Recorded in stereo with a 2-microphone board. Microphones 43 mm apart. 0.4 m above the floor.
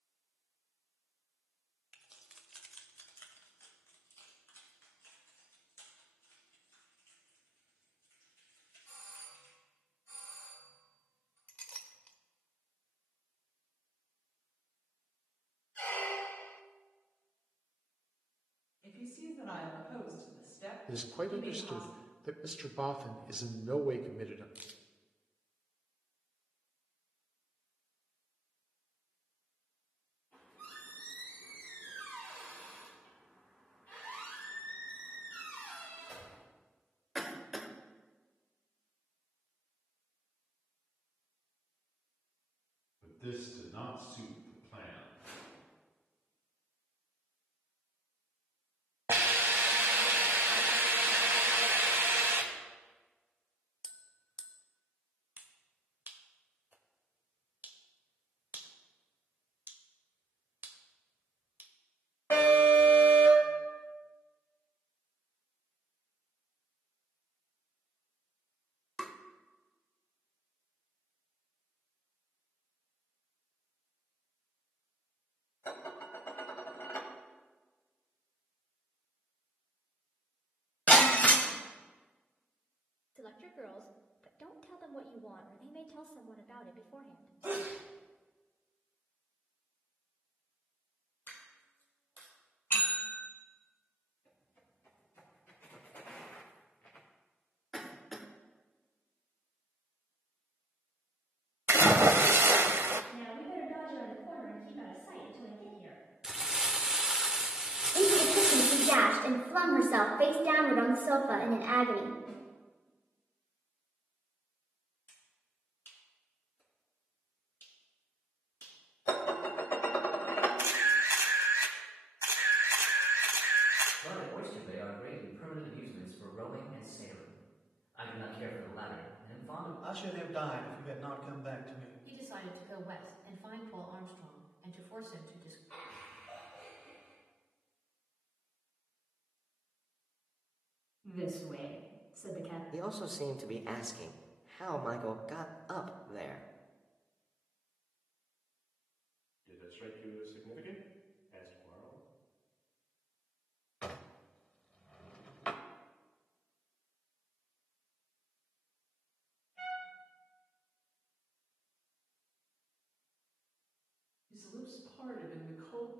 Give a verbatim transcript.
It is quite understood that Mister Boffin is in no way committed to me. But this did not suit the plan. Select your girls, but don't tell them what you want, or they may tell someone about it beforehand. Now, we better dodge around the corner and keep out of sight until I get here. Into the kitchen she dashed and flung herself face downward on the sofa in an agony. I should have died if you had not come back to me. He decided to go west and find Paul Armstrong and to force him to dis- This way, said the captain. He also seemed to be asking how Michael got up there. Did that strike you as significant? asked Poirot. His lips parted in the cold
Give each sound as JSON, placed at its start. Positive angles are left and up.
{"t": 1.9, "sound": "keys jangling", "side_deg": -30, "distance_m": 1.2}
{"t": 8.9, "sound": "a doorbell", "side_deg": 70, "distance_m": 5.0}
{"t": 11.5, "sound": "a clink", "side_deg": 30, "distance_m": 0.7}
{"t": 15.8, "sound": "a squeak", "side_deg": 40, "distance_m": 0.6}
{"t": 18.8, "sound": "a woman speaking", "side_deg": 75, "distance_m": 5.0}
{"t": 20.9, "sound": "a man speaking", "side_deg": -20, "distance_m": 0.8}
{"t": 24.6, "sound": "a crack", "side_deg": -35, "distance_m": 0.7}
{"t": 30.3, "sound": "a squeak", "side_deg": 40, "distance_m": 4.5}
{"t": 37.1, "sound": "a cough", "side_deg": -5, "distance_m": 1.0}
{"t": 43.0, "sound": "a man speaking", "side_deg": 70, "distance_m": 5.0}
{"t": 45.1, "sound": "a whoosh", "side_deg": 45, "distance_m": 5.0}
{"t": 49.1, "sound": "a hiss", "side_deg": -70, "distance_m": 1.2}
{"t": 53.8, "sound": "a bell", "side_deg": 20, "distance_m": 0.7}
{"t": 55.4, "sound": "a finger snap", "side_deg": -50, "distance_m": 0.9}
{"t": 62.3, "sound": "an alarm", "side_deg": 70, "distance_m": 4.5}
{"t": 69.0, "sound": "tapping", "side_deg": 5, "distance_m": 0.8}
{"t": 75.7, "sound": "dishes clattering", "side_deg": 65, "distance_m": 1.1}
{"t": 80.9, "sound": "breaking glass", "side_deg": 35, "distance_m": 1.1}
{"t": 83.2, "sound": "a woman speaking", "side_deg": 25, "distance_m": 1.0}
{"t": 87.4, "sound": "a sneeze", "side_deg": -55, "distance_m": 1.6}
{"t": 91.3, "sound": "a dropped coin", "side_deg": 50, "distance_m": 2.5}
{"t": 92.7, "sound": "a bell", "side_deg": 45, "distance_m": 0.9}
{"t": 94.2, "sound": "footsteps", "side_deg": 60, "distance_m": 4.0}
{"t": 97.7, "sound": "a cough", "side_deg": -5, "distance_m": 0.9}
{"t": 101.7, "sound": "a splash", "side_deg": -70, "distance_m": 0.5}
{"t": 103.1, "sound": "a woman speaking", "side_deg": 50, "distance_m": 3.0}
{"t": 106.2, "sound": "crumpling", "side_deg": -20, "distance_m": 0.8}
{"t": 108.0, "sound": "a woman speaking", "side_deg": -55, "distance_m": 1.8}
{"t": 112.3, "sound": "a snare drum", "side_deg": 20, "distance_m": 4.0}
{"t": 115.1, "sound": "a finger snap", "side_deg": 60, "distance_m": 3.5}
{"t": 119.1, "sound": "dishes clattering", "side_deg": 55, "distance_m": 0.9}
{"t": 120.6, "sound": "a camera shutter", "side_deg": -75, "distance_m": 0.9}
{"t": 124.0, "sound": "a man speaking", "side_deg": 75, "distance_m": 5.0}
{"t": 129.8, "sound": "a man speaking", "side_deg": 10, "distance_m": 2.0}
{"t": 132.1, "sound": "a woman speaking", "side_deg": -65, "distance_m": 2.5}
{"t": 135.7, "sound": "laughter", "side_deg": 35, "distance_m": 3.5}
{"t": 141.0, "sound": "a woman speaking", "side_deg": 15, "distance_m": 4.0}
{"t": 142.7, "sound": "a man speaking", "side_deg": -10, "distance_m": 0.8}
{"t": 149.5, "sound": "a man speaking", "side_deg": 70, "distance_m": 2.5}
{"t": 153.8, "sound": "a drawer", "side_deg": 30, "distance_m": 0.5}
{"t": 159.6, "sound": "a trumpet", "side_deg": 0, "distance_m": 2.5}
{"t": 164.3, "sound": "a woman speaking", "side_deg": 45, "distance_m": 4.0}